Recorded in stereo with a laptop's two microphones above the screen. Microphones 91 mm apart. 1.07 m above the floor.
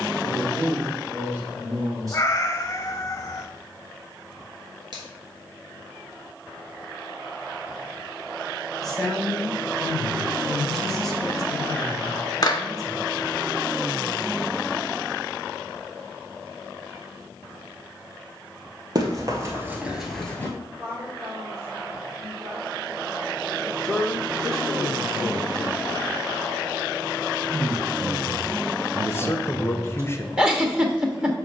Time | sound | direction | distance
0.2 | a man speaking | 10° right (ahead or behind) | 2.5 m
2.1 | a cat meowing | 30° left (ahead or behind) | 0.8 m
4.9 | a finger snap | 50° right (ahead or behind) | 1.2 m
8.8 | a man speaking | 5° left (ahead or behind) | 1.0 m
12.4 | a clap | 45° left (ahead or behind) | 1.0 m
18.9 | running footsteps | 45° right (ahead or behind) | 1.5 m
20.6 | a woman speaking | 30° right (ahead or behind) | 3.5 m
23.8 | a man speaking | 5° left (ahead or behind) | 0.6 m
27.5 | a man speaking | 30° right (ahead or behind) | 1.0 m
29.1 | a man speaking | 25° left (ahead or behind) | 0.9 m
30.4 | a giggle | 10° right (ahead or behind) | 1.3 m